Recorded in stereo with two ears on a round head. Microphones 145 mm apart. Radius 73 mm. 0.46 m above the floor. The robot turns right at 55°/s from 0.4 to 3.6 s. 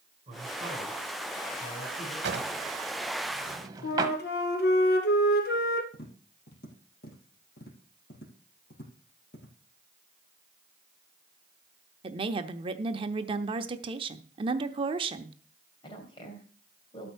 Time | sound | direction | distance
0.3 | a man speaking | 35° right | 4 m
2.2 | a drawer | 80° right | 0.9 m
3.8 | a flute | 70° left (ahead or behind) | 1.7 m
5.9 | tapping | 65° left (ahead or behind) | 3 m
12.0 | a woman speaking | 30° right (ahead or behind) | 0.8 m
15.8 | a woman speaking | 30° left (ahead or behind) | 2.5 m